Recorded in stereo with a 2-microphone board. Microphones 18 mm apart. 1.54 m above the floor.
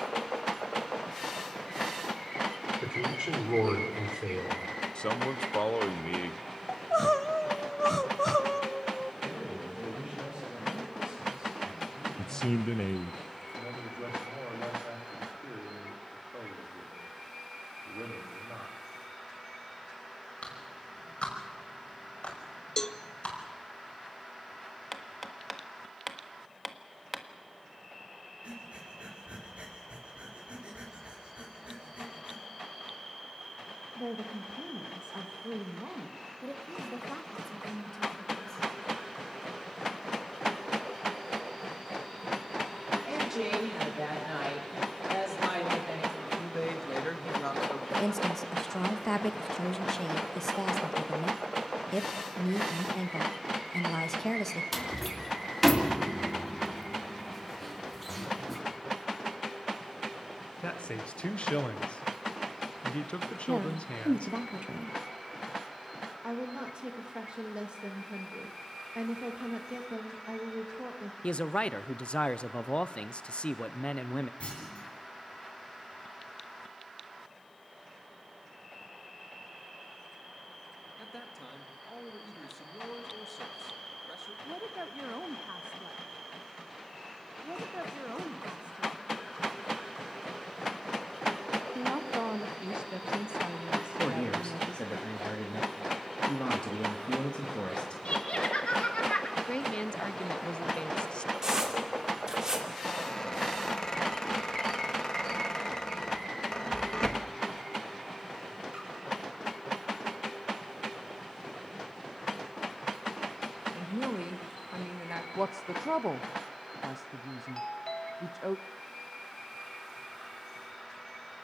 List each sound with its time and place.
2.8 s a man speaking: 50° right (ahead or behind), 4.5 m
5.0 s a man speaking: 50° left (ahead or behind), 1.1 m
6.7 s crying: 10° left (ahead or behind), 0.8 m
9.2 s a man speaking: 50° right (ahead or behind), 8 m
12.2 s a man speaking: 30° left (ahead or behind), 0.7 m
13.5 s a man speaking: 70° right (ahead or behind), 4 m
20.4 s a clap: 80° left, 5.5 m
22.8 s a cowbell: 30° left (ahead or behind), 0.8 m
24.9 s hammering: centre (ahead or behind), 1.5 m
28.4 s breathing: 80° right, 5 m
34.0 s a woman speaking: 75° right (ahead or behind), 2.0 m
36.4 s a woman speaking: 25° left (ahead or behind), 3 m
43.0 s a woman speaking: 20° right (ahead or behind), 4.5 m
46.2 s a man speaking: 25° left (ahead or behind), 2.5 m
47.9 s a woman speaking: 20° left (ahead or behind), 1.4 m
54.7 s a door slam: centre (ahead or behind), 3 m
60.6 s a man speaking: 80° left, 1.3 m
63.5 s a woman speaking: 70° right (ahead or behind), 0.9 m
66.2 s a woman speaking: 55° right (ahead or behind), 2.5 m
71.2 s a man speaking: 70° left (ahead or behind), 0.7 m
74.4 s a clunk: 80° left, 9 m
81.0 s a man speaking: 5° left (ahead or behind), 2.5 m
84.4 s a woman speaking: 75° right (ahead or behind), 0.9 m
87.4 s a woman speaking: 80° right, 1.6 m
91.8 s a woman speaking: 55° right (ahead or behind), 1.1 m
94.0 s a man speaking: 65° left (ahead or behind), 1.9 m
98.0 s laughter: 75° left (ahead or behind), 3 m
99.4 s a woman speaking: 60° left (ahead or behind), 0.7 m
101.4 s a squeak: 35° right (ahead or behind), 2.5 m
102.8 s a squeak: 35° left (ahead or behind), 1.4 m
108.7 s a splash: 55° right (ahead or behind), 7 m
113.7 s a woman speaking: 55° right (ahead or behind), 1.7 m
115.3 s a woman speaking: 5° right (ahead or behind), 0.6 m
117.6 s a doorbell: 35° left (ahead or behind), 1.5 m